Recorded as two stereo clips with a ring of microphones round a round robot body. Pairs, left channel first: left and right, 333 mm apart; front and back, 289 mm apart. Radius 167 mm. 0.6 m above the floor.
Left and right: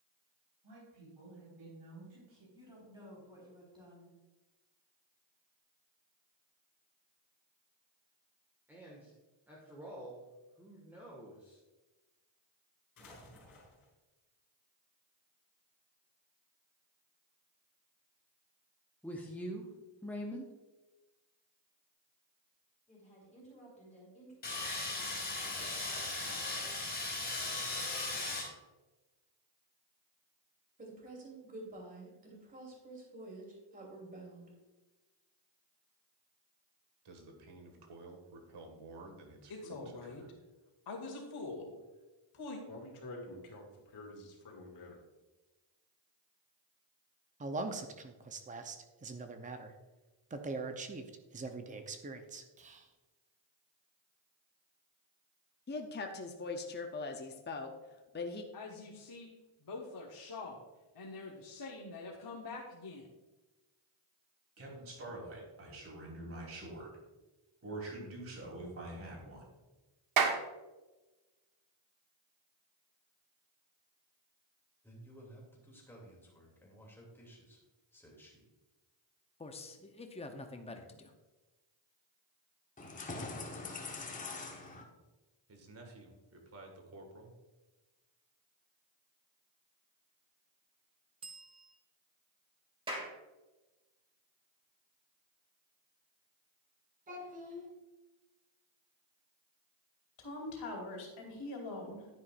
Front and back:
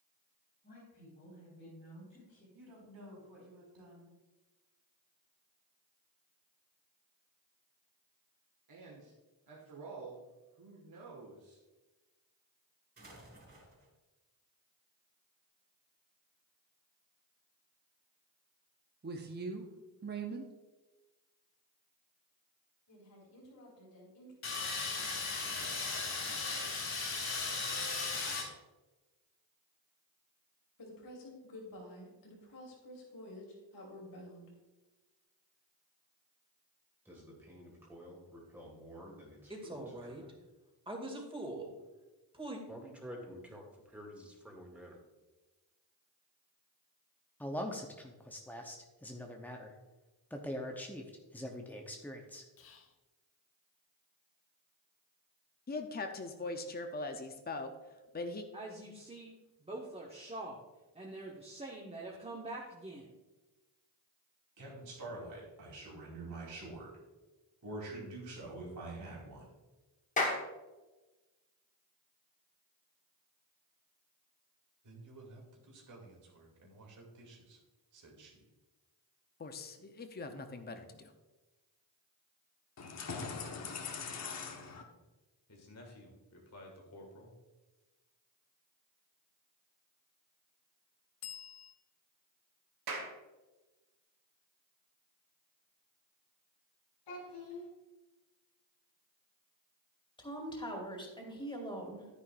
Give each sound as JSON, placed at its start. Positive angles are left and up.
{"t": 0.6, "sound": "a woman speaking", "azimuth_deg": -65, "distance_m": 4.0}
{"t": 2.5, "sound": "a woman speaking", "azimuth_deg": -165, "distance_m": 4.5}
{"t": 8.7, "sound": "a man speaking", "azimuth_deg": -175, "distance_m": 1.7}
{"t": 13.0, "sound": "an explosion", "azimuth_deg": 125, "distance_m": 4.5}
{"t": 19.0, "sound": "a woman speaking", "azimuth_deg": 170, "distance_m": 0.8}
{"t": 22.9, "sound": "a woman speaking", "azimuth_deg": 5, "distance_m": 4.5}
{"t": 24.4, "sound": "sawing", "azimuth_deg": 25, "distance_m": 3.5}
{"t": 30.8, "sound": "a woman speaking", "azimuth_deg": -25, "distance_m": 3.0}
{"t": 37.0, "sound": "a man speaking", "azimuth_deg": -95, "distance_m": 1.9}
{"t": 39.5, "sound": "a woman speaking", "azimuth_deg": 110, "distance_m": 2.5}
{"t": 42.7, "sound": "a man speaking", "azimuth_deg": 95, "distance_m": 2.0}
{"t": 47.4, "sound": "a man speaking", "azimuth_deg": -75, "distance_m": 0.7}
{"t": 52.6, "sound": "whispering", "azimuth_deg": -25, "distance_m": 0.9}
{"t": 55.7, "sound": "a woman speaking", "azimuth_deg": 45, "distance_m": 0.7}
{"t": 58.5, "sound": "a woman speaking", "azimuth_deg": 110, "distance_m": 1.2}
{"t": 64.6, "sound": "a man speaking", "azimuth_deg": -140, "distance_m": 3.5}
{"t": 70.2, "sound": "a clap", "azimuth_deg": -65, "distance_m": 1.1}
{"t": 74.8, "sound": "a man speaking", "azimuth_deg": 175, "distance_m": 2.5}
{"t": 79.4, "sound": "a man speaking", "azimuth_deg": 30, "distance_m": 0.8}
{"t": 82.8, "sound": "keys jangling", "azimuth_deg": 25, "distance_m": 1.1}
{"t": 85.5, "sound": "a man speaking", "azimuth_deg": -45, "distance_m": 1.9}
{"t": 91.2, "sound": "a bell", "azimuth_deg": -15, "distance_m": 0.9}
{"t": 92.9, "sound": "a clap", "azimuth_deg": -165, "distance_m": 2.5}
{"t": 97.1, "sound": "a child speaking", "azimuth_deg": -20, "distance_m": 3.0}
{"t": 100.2, "sound": "a woman speaking", "azimuth_deg": 75, "distance_m": 2.5}